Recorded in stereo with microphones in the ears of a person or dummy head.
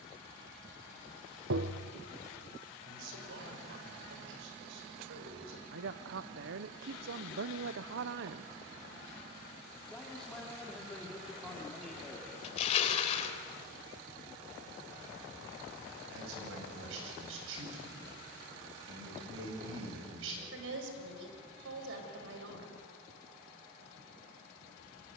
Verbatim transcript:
I got caught there and it keeps on burning like a hot iron. Science Lab has been built upon many heritage. Answer my questions truthfully, and you may leave the ship. Her nose pretty, hold up in my arm.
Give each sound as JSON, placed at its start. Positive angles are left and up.
{"t": 1.5, "sound": "tapping", "side_deg": -70, "distance_m": 1.1}
{"t": 2.8, "sound": "a man speaking", "side_deg": -75, "distance_m": 5.5}
{"t": 5.7, "sound": "a woman speaking", "side_deg": -65, "distance_m": 0.7}
{"t": 9.9, "sound": "a man speaking", "side_deg": 0, "distance_m": 3.0}
{"t": 12.4, "sound": "crushing", "side_deg": 35, "distance_m": 3.5}
{"t": 16.1, "sound": "a man speaking", "side_deg": -80, "distance_m": 8.5}
{"t": 20.5, "sound": "a woman speaking", "side_deg": -80, "distance_m": 5.5}